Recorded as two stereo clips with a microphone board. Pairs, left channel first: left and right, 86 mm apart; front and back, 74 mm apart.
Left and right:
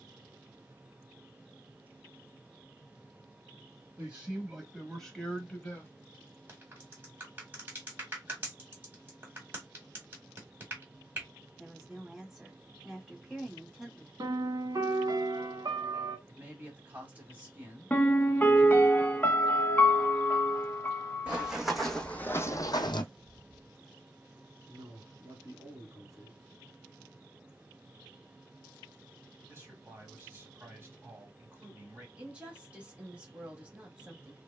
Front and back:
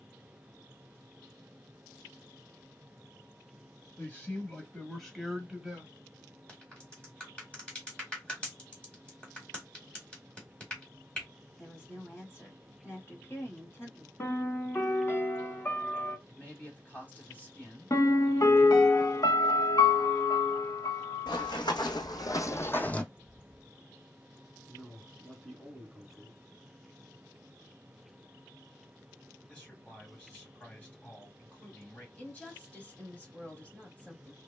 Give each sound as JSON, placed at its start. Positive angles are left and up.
{"t": 4.0, "sound": "a man speaking", "azimuth_deg": -35, "distance_m": 1.1}
{"t": 6.5, "sound": "a crack", "azimuth_deg": -60, "distance_m": 1.4}
{"t": 11.6, "sound": "a woman speaking", "azimuth_deg": -5, "distance_m": 1.3}
{"t": 14.2, "sound": "a piano", "azimuth_deg": -55, "distance_m": 0.7}
{"t": 16.3, "sound": "a man speaking", "azimuth_deg": -40, "distance_m": 1.3}
{"t": 17.9, "sound": "a piano", "azimuth_deg": 25, "distance_m": 0.5}
{"t": 21.3, "sound": "running footsteps", "azimuth_deg": -15, "distance_m": 0.8}
{"t": 23.1, "sound": "footsteps", "azimuth_deg": -70, "distance_m": 0.8}
{"t": 24.7, "sound": "a man speaking", "azimuth_deg": -85, "distance_m": 1.4}
{"t": 29.5, "sound": "a man speaking", "azimuth_deg": -55, "distance_m": 1.8}
{"t": 32.2, "sound": "a woman speaking", "azimuth_deg": -35, "distance_m": 1.0}